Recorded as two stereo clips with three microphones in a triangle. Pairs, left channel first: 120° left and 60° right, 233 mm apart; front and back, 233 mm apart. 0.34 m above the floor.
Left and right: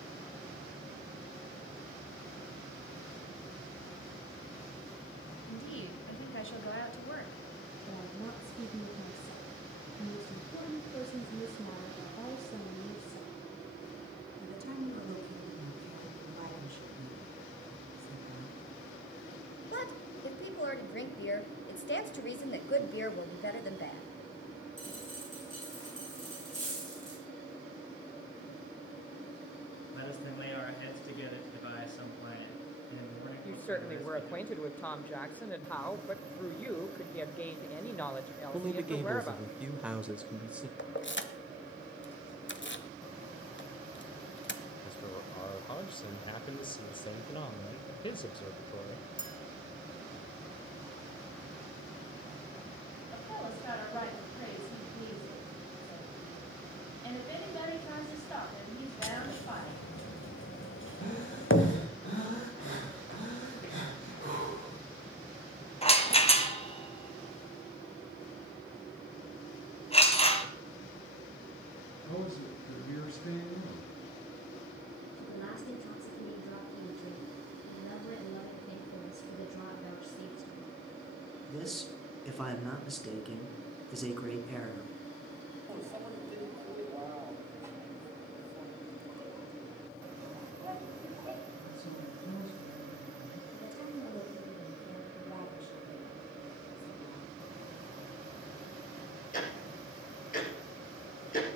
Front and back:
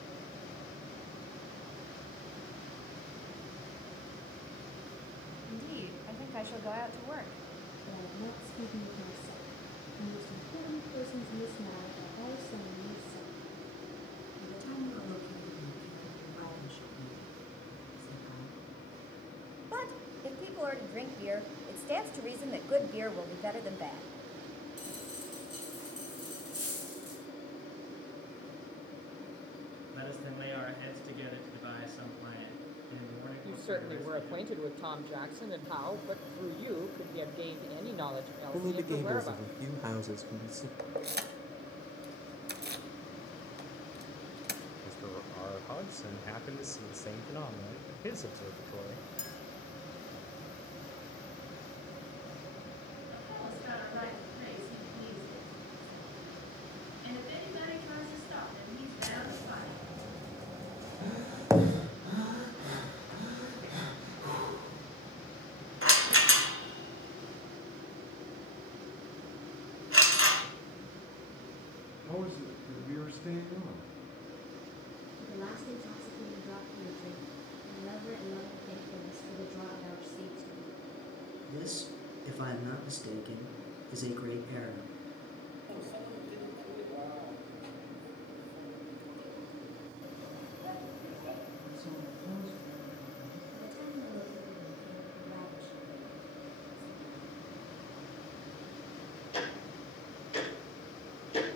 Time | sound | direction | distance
5.5 | a woman speaking | 100° left | 1.9 m
7.9 | a woman speaking | 55° left | 8 m
14.4 | a woman speaking | 10° right | 4 m
19.7 | a woman speaking | 100° left | 1.6 m
24.8 | a dropped coin | straight behind | 8.5 m
29.9 | a man speaking | 150° left | 3 m
33.4 | a woman speaking | 170° right | 0.8 m
38.5 | a man speaking | 135° right | 0.9 m
40.8 | keys jangling | 145° left | 1.2 m
44.8 | a man speaking | 70° left | 1.1 m
49.2 | a clink | 170° right | 2.5 m
53.1 | a woman speaking | 165° right | 10 m
59.0 | tapping | 105° left | 1.5 m
61.0 | breathing | 155° left | 7 m
65.8 | a rattle | straight behind | 1.9 m
72.0 | a man speaking | 95° left | 5.5 m
75.2 | a woman speaking | 90° left | 5.5 m
81.5 | a man speaking | 150° right | 3 m
85.7 | a microwave | 140° right | 2.5 m
91.6 | a woman speaking | 130° left | 6 m
93.5 | a woman speaking | 175° left | 7.5 m
99.3 | ticking | 65° left | 5 m